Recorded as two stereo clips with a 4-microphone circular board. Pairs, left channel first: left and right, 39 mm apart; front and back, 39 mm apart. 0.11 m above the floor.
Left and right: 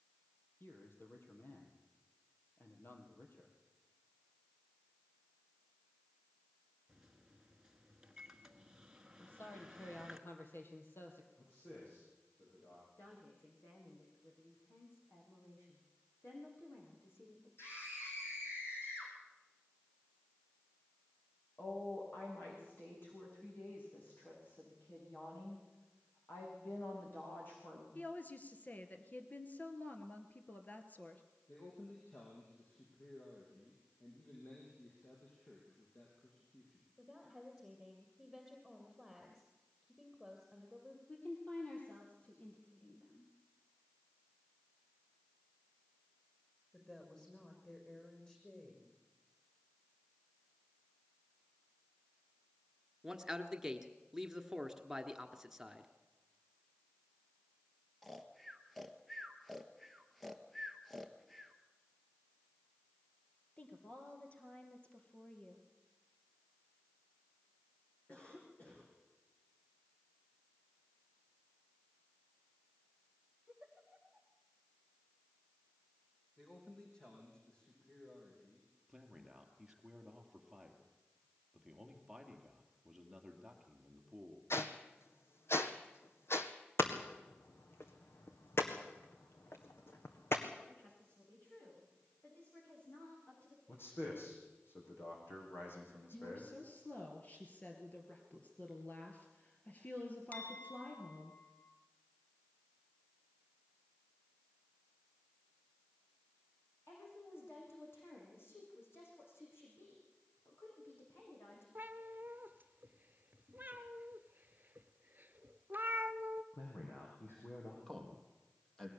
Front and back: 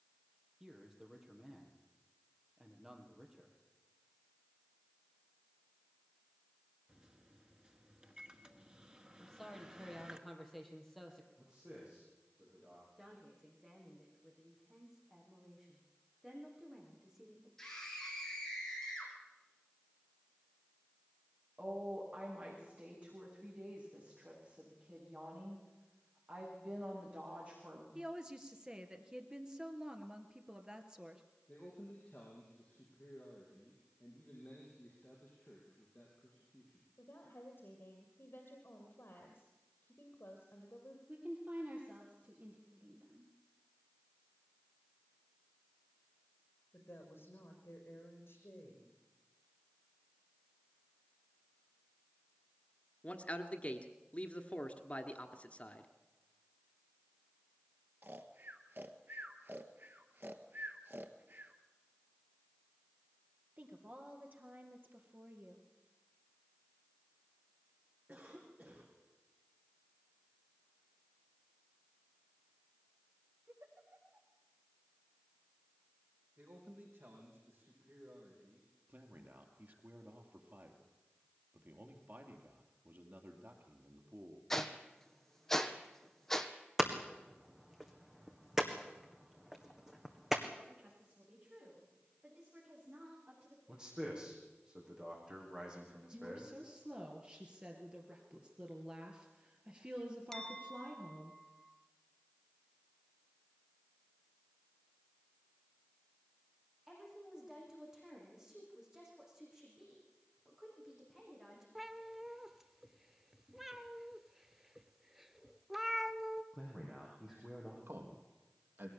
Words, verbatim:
Here is the richer man, and none the richer. I'm sorry to carry on a conversation so... What's this? said the doc. Dantes examined it with intense admiration, then looked around to see... Oh, I might stay two or three days this trip, said the kid, yawning. I've been on the dodge for... He always used to say that he had been so long among people of that sort. They openly tell him his superiority, and even menace the established church with that persecution. Without hesitating, he ventured on the flags, keeping close under the roof. We confine ourselves to indicating them. But that was not their errand today. Once out of the gate, leave the forest by the opposite side. Think of all the time that's before you. They openly challenged the superiority. Clamoring out, he squared off for fight, but the only fight he got was another ducking in the pool. Perhaps this will be true, but this work has not up to the... What's this? said the doctor, rising from his bed. You are so slow, she said with a reckless little laugh. I feel as if I could fly home. Everything was done to a turn. The soup was just what soup should be, but couldn't be depended on to... Clamoring out, he squared off home. And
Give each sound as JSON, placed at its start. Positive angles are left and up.
{"t": 0.6, "sound": "a man speaking", "azimuth_deg": 105, "distance_m": 3.0}
{"t": 6.9, "sound": "a microwave", "azimuth_deg": -150, "distance_m": 1.3}
{"t": 9.2, "sound": "a man speaking", "azimuth_deg": 95, "distance_m": 3.0}
{"t": 11.4, "sound": "a man speaking", "azimuth_deg": 110, "distance_m": 8.5}
{"t": 13.0, "sound": "a woman speaking", "azimuth_deg": 100, "distance_m": 6.0}
{"t": 17.6, "sound": "a scream", "azimuth_deg": 85, "distance_m": 6.0}
{"t": 21.6, "sound": "a woman speaking", "azimuth_deg": 125, "distance_m": 8.5}
{"t": 27.9, "sound": "a woman speaking", "azimuth_deg": 120, "distance_m": 1.8}
{"t": 31.5, "sound": "a man speaking", "azimuth_deg": 60, "distance_m": 4.0}
{"t": 37.0, "sound": "a woman speaking", "azimuth_deg": 10, "distance_m": 2.5}
{"t": 41.1, "sound": "a woman speaking", "azimuth_deg": 140, "distance_m": 2.5}
{"t": 46.7, "sound": "a woman speaking", "azimuth_deg": 25, "distance_m": 6.0}
{"t": 53.0, "sound": "a man speaking", "azimuth_deg": -15, "distance_m": 1.3}
{"t": 58.0, "sound": "snoring", "azimuth_deg": 180, "distance_m": 1.1}
{"t": 63.6, "sound": "a woman speaking", "azimuth_deg": 145, "distance_m": 3.0}
{"t": 68.1, "sound": "a cough", "azimuth_deg": 140, "distance_m": 5.0}
{"t": 73.5, "sound": "a giggle", "azimuth_deg": 180, "distance_m": 4.0}
{"t": 76.4, "sound": "a man speaking", "azimuth_deg": 160, "distance_m": 5.5}
{"t": 78.9, "sound": "a man speaking", "azimuth_deg": -175, "distance_m": 2.5}
{"t": 84.5, "sound": "a whoosh", "azimuth_deg": 85, "distance_m": 1.1}
{"t": 86.8, "sound": "hammering", "azimuth_deg": 105, "distance_m": 1.8}
{"t": 90.7, "sound": "a woman speaking", "azimuth_deg": 120, "distance_m": 9.5}
{"t": 93.7, "sound": "a man speaking", "azimuth_deg": 115, "distance_m": 6.0}
{"t": 96.1, "sound": "a woman speaking", "azimuth_deg": 125, "distance_m": 2.5}
{"t": 100.3, "sound": "a clink", "azimuth_deg": 80, "distance_m": 1.2}
{"t": 106.9, "sound": "a woman speaking", "azimuth_deg": 105, "distance_m": 6.0}
{"t": 111.8, "sound": "a cat meowing", "azimuth_deg": -100, "distance_m": 1.1}
{"t": 116.5, "sound": "a man speaking", "azimuth_deg": 100, "distance_m": 3.5}
{"t": 117.9, "sound": "a man speaking", "azimuth_deg": 170, "distance_m": 3.5}